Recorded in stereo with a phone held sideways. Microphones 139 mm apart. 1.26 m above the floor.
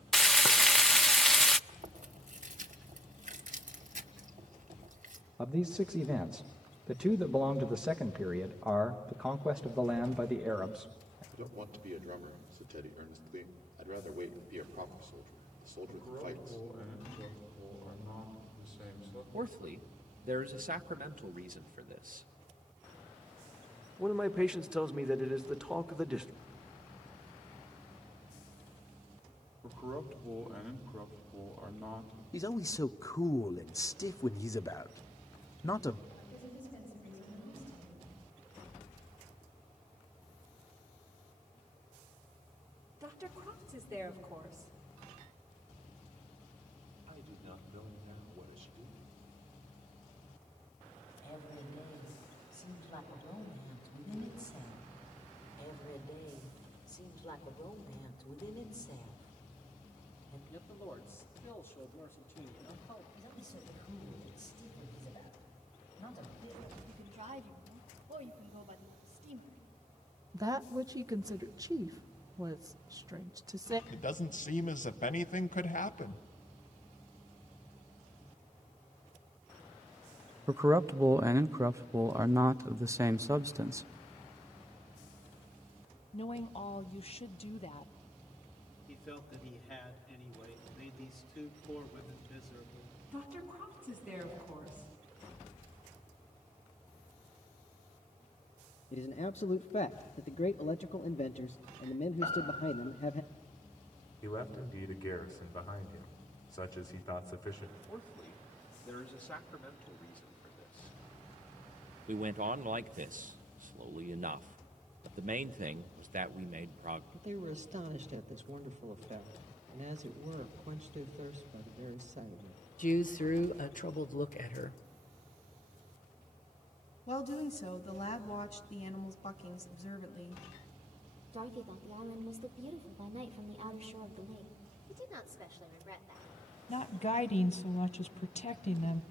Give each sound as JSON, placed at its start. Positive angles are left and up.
{"t": 0.1, "sound": "frying", "side_deg": 0, "distance_m": 0.6}
{"t": 1.7, "sound": "chewing", "side_deg": -65, "distance_m": 2.5}
{"t": 5.4, "sound": "a man speaking", "side_deg": -5, "distance_m": 1.0}
{"t": 11.3, "sound": "a man speaking", "side_deg": -70, "distance_m": 3.0}
{"t": 15.9, "sound": "a man speaking", "side_deg": -5, "distance_m": 5.0}
{"t": 19.3, "sound": "a man speaking", "side_deg": -75, "distance_m": 1.1}
{"t": 24.0, "sound": "a man speaking", "side_deg": -5, "distance_m": 1.0}
{"t": 29.6, "sound": "a man speaking", "side_deg": -5, "distance_m": 2.5}
{"t": 32.3, "sound": "a man speaking", "side_deg": 25, "distance_m": 0.6}
{"t": 36.1, "sound": "a woman speaking", "side_deg": 15, "distance_m": 9.0}
{"t": 43.0, "sound": "a woman speaking", "side_deg": -25, "distance_m": 4.0}
{"t": 47.1, "sound": "a man speaking", "side_deg": -45, "distance_m": 3.5}
{"t": 51.2, "sound": "a woman speaking", "side_deg": 30, "distance_m": 6.5}
{"t": 55.6, "sound": "a woman speaking", "side_deg": 30, "distance_m": 3.5}
{"t": 60.5, "sound": "a man speaking", "side_deg": 15, "distance_m": 3.0}
{"t": 63.1, "sound": "a man speaking", "side_deg": 30, "distance_m": 6.5}
{"t": 66.9, "sound": "a woman speaking", "side_deg": -50, "distance_m": 3.0}
{"t": 70.3, "sound": "a woman speaking", "side_deg": -25, "distance_m": 0.8}
{"t": 73.9, "sound": "a man speaking", "side_deg": 65, "distance_m": 1.1}
{"t": 80.5, "sound": "a man speaking", "side_deg": -20, "distance_m": 0.6}
{"t": 86.1, "sound": "a woman speaking", "side_deg": 45, "distance_m": 0.7}
{"t": 88.9, "sound": "a man speaking", "side_deg": 0, "distance_m": 3.0}
{"t": 93.1, "sound": "a woman speaking", "side_deg": -10, "distance_m": 9.5}
{"t": 98.9, "sound": "a man speaking", "side_deg": 55, "distance_m": 0.7}
{"t": 102.2, "sound": "a piano", "side_deg": 25, "distance_m": 8.0}
{"t": 104.2, "sound": "a man speaking", "side_deg": 25, "distance_m": 3.0}
{"t": 107.9, "sound": "a man speaking", "side_deg": 10, "distance_m": 2.5}
{"t": 112.1, "sound": "a man speaking", "side_deg": -70, "distance_m": 0.6}
{"t": 117.1, "sound": "a woman speaking", "side_deg": -60, "distance_m": 1.5}
{"t": 122.8, "sound": "a man speaking", "side_deg": 70, "distance_m": 0.9}
{"t": 127.1, "sound": "a woman speaking", "side_deg": 50, "distance_m": 2.0}
{"t": 131.3, "sound": "a woman speaking", "side_deg": -45, "distance_m": 2.0}
{"t": 134.9, "sound": "a woman speaking", "side_deg": -25, "distance_m": 3.5}
{"t": 136.7, "sound": "a woman speaking", "side_deg": 50, "distance_m": 1.0}